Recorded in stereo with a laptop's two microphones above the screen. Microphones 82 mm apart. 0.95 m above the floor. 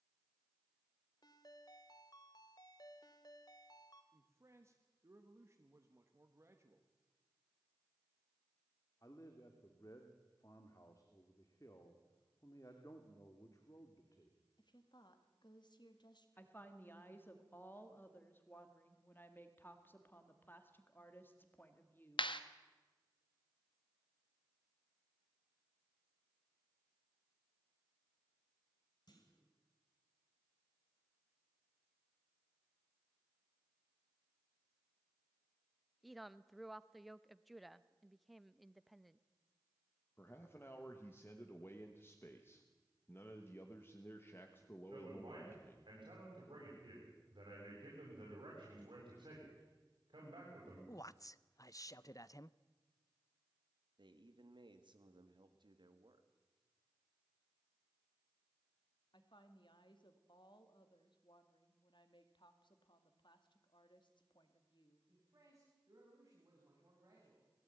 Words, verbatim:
In France, the revolution was much more gradual. I lived at the red farmhouse over the hill, only I don't know which road to take. If your thought goes to your gesture, I find the eyes of all others wandering when I make talks upon the plastic artist's point of view. Edom threw off the yoke of Judah and became independent. For half an hour he sent it away into space. None of the others in their shacks below it knew anything. And tell them to bring it here, that I may give them the directions where to take it. Come back with them. What? I shouted at him. They even made some of them help do their work. I find the eyes of all others wandering when I make talks upon the plastic artist's point of view. In France, the revolution was much more gradual.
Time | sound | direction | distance
1.2 | a ringtone | 50° left (ahead or behind) | 1.6 m
4.1 | a man speaking | 35° right (ahead or behind) | 1.2 m
9.0 | a man speaking | 45° left (ahead or behind) | 2.5 m
14.6 | a woman speaking | 60° left (ahead or behind) | 1.9 m
16.4 | a woman speaking | 25° left (ahead or behind) | 1.8 m
22.2 | a clap | 80° left | 1.0 m
29.1 | a clunk | 55° left (ahead or behind) | 5 m
36.0 | a woman speaking | centre (ahead or behind) | 0.6 m
40.2 | a man speaking | 25° left (ahead or behind) | 1.3 m
44.9 | a man speaking | 60° right (ahead or behind) | 7 m
50.9 | a man speaking | 45° left (ahead or behind) | 0.5 m
54.0 | a man speaking | 65° right (ahead or behind) | 1.9 m
59.1 | a woman speaking | 70° left (ahead or behind) | 2 m
65.1 | a man speaking | 40° right (ahead or behind) | 6 m